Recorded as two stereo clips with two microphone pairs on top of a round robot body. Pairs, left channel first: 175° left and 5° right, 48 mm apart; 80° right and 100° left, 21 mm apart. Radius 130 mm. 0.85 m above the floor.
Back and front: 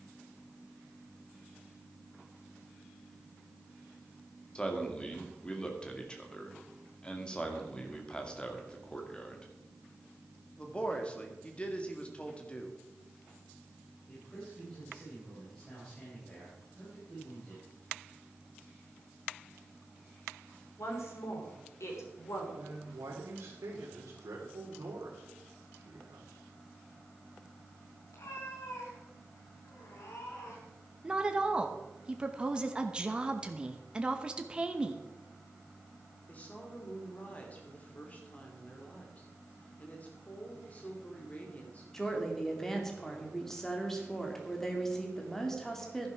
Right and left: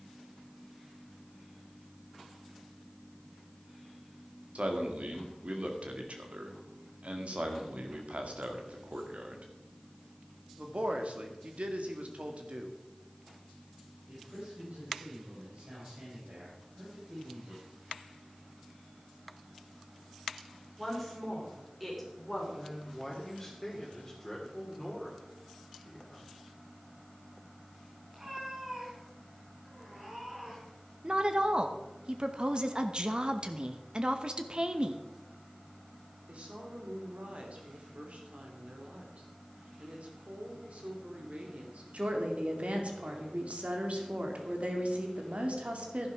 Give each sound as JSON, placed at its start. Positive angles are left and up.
{"t": 4.5, "sound": "a man speaking", "azimuth_deg": 100, "distance_m": 2.0}
{"t": 10.6, "sound": "a man speaking", "azimuth_deg": 105, "distance_m": 1.9}
{"t": 14.1, "sound": "a man speaking", "azimuth_deg": 105, "distance_m": 4.0}
{"t": 20.8, "sound": "a woman speaking", "azimuth_deg": -175, "distance_m": 3.5}
{"t": 22.6, "sound": "a man speaking", "azimuth_deg": 0, "distance_m": 2.5}
{"t": 28.1, "sound": "a cat meowing", "azimuth_deg": 165, "distance_m": 3.0}
{"t": 31.0, "sound": "a woman speaking", "azimuth_deg": 60, "distance_m": 1.1}
{"t": 36.3, "sound": "a woman speaking", "azimuth_deg": 115, "distance_m": 3.0}
{"t": 41.9, "sound": "a woman speaking", "azimuth_deg": 90, "distance_m": 2.5}